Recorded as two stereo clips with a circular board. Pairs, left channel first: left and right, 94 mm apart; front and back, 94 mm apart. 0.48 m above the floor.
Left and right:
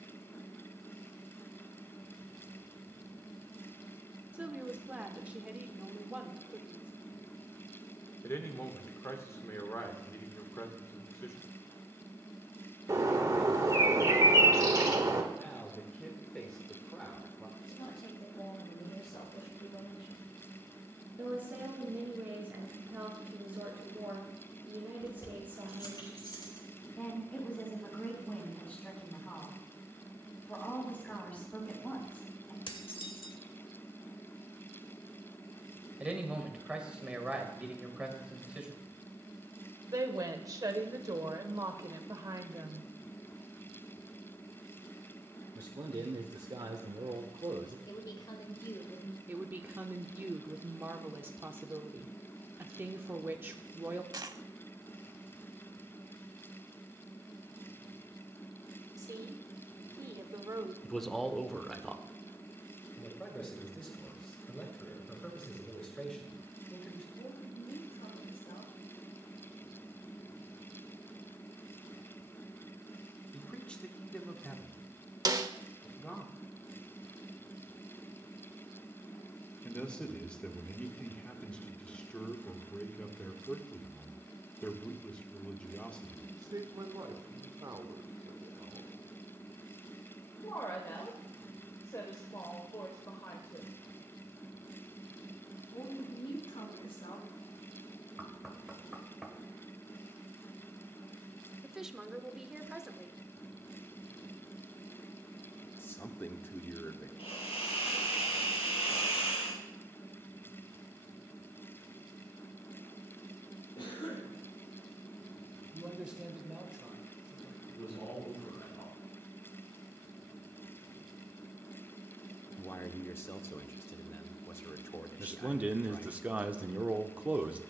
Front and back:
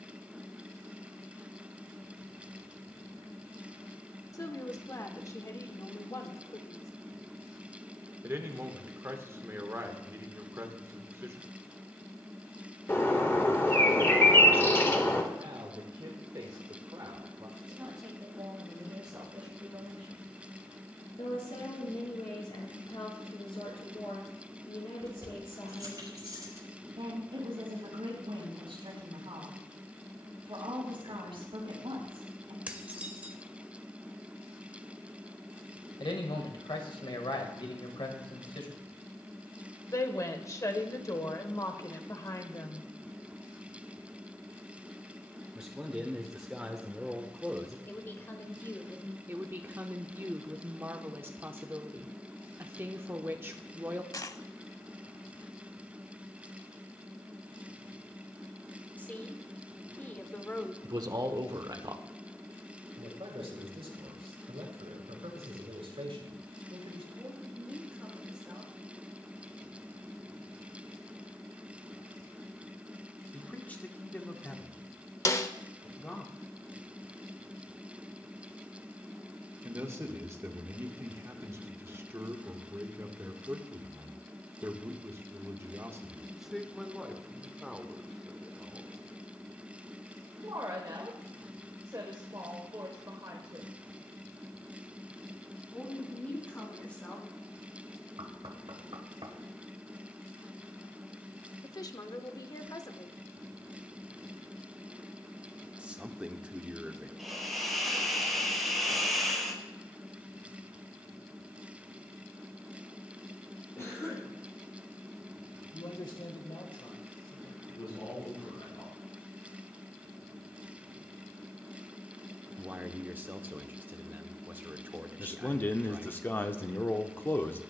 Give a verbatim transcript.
Sylvia was glad that she had eaten only one of the cookies. At any moment, a crisis may arrive, needing your presence and decision. Now the kid faced the crowd. Do not take the whole and leave yourself with revenge. Though assailed in many ways and compelled to resort to war, the United States suffered. Then it was as if a great wind had stricken the hall, for all the scholars spoke at once. At any moment, a crisis may arrive, needing your presence and decision. They went, shutting the door and locking it behind them. Resplendent is disguised in royal clothes. It would become imbued with it would become imbued with marvelous possibility, a thing for which royal. See, he of the road. It was all over, I thought. In the progress of his discourse, the lecturer, for purposes of illustration, introduced one new trumpet style. He preached the kingdom of heaven. God. And thus it is that when anything happens to disturb or break up their earthly home, their rootless religiosity. Save my life from the fowlers, said Al. Laura, said a small voice behind him. Only new trumpet sound. The fishmonger will be here presently. Something to your advantage. You understand it now, Tron. It was all over, I thought. Why are you yourself so interested in them? Was her retort. Resplendent is disguised in your old clothes.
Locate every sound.
4.3 s a woman speaking: 20° right, 1.2 m
8.2 s a man speaking: 130° left, 1.4 m
12.9 s a bird: 55° right, 1.6 m
15.3 s a man speaking: 170° left, 1.5 m
17.6 s a woman speaking: 100° left, 3.5 m
21.2 s a woman speaking: 20° right, 5.5 m
25.0 s keys jangling: 130° left, 6 m
26.9 s a woman speaking: 165° left, 4.5 m
32.7 s dishes clattering: 105° left, 1.0 m
36.0 s a man speaking: 15° right, 1.9 m
39.9 s a woman speaking: 50° right, 1.5 m
45.5 s a man speaking: 100° right, 1.0 m
47.9 s a woman speaking: 60° left, 2 m
49.3 s a woman speaking: 135° right, 0.8 m
54.1 s a dropped coin: 45° right, 0.6 m
59.0 s a woman speaking: 65° right, 1.2 m
60.8 s a man speaking: 175° left, 1.1 m
63.0 s a man speaking: 165° left, 5.5 m
67.2 s a woman speaking: 100° left, 7 m
73.3 s a man speaking: 35° left, 1.2 m
75.2 s a snare drum: 50° right, 0.8 m
79.6 s a man speaking: 155° left, 1.4 m
86.3 s a man speaking: 95° right, 1.5 m
90.4 s a woman speaking: 135° left, 1.5 m
95.7 s a woman speaking: 75° left, 4 m
98.2 s knocking: straight behind, 1.6 m
101.6 s a woman speaking: 10° right, 0.9 m
105.8 s a man speaking: 120° left, 0.9 m
107.2 s a hiss: 90° left, 3 m
113.8 s a cough: 60° left, 5 m
115.7 s a man speaking: 10° right, 1.5 m
117.7 s a man speaking: 25° left, 4.5 m
122.6 s a man speaking: 125° left, 0.9 m
125.2 s a man speaking: 35° right, 0.7 m